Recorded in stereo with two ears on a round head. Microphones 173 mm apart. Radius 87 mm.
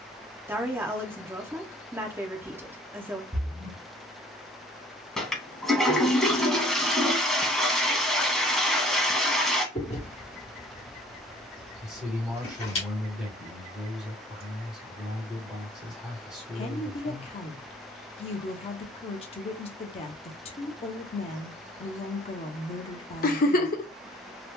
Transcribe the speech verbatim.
Daria Alexandrovna, Matvey repeated, as though... The city marshal and one of the deputies rose up behind us and grabbed their boxes, half asleep. Can you be a coward? You who have had the courage to witness the death of two old men and a young girl murdered by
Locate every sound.
0.5 s a woman speaking: 10° right (ahead or behind), 0.6 m
3.3 s a splash: 20° right (ahead or behind), 2 m
5.2 s a toilet flushing: centre (ahead or behind), 0.9 m
9.8 s chewing: 35° left (ahead or behind), 1.5 m
11.8 s a man speaking: 5° right (ahead or behind), 2 m
16.6 s a woman speaking: 30° left (ahead or behind), 0.7 m
23.2 s a giggle: 45° left (ahead or behind), 0.5 m